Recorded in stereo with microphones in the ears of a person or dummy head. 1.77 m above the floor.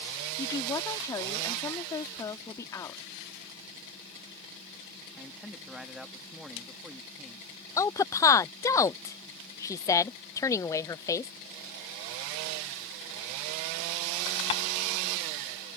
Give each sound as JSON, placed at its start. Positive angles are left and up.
{"t": 0.4, "sound": "a woman speaking", "side_deg": 15}
{"t": 5.2, "sound": "a man speaking", "side_deg": 0}
{"t": 7.8, "sound": "a woman speaking", "side_deg": 15}
{"t": 14.5, "sound": "tapping", "side_deg": 30}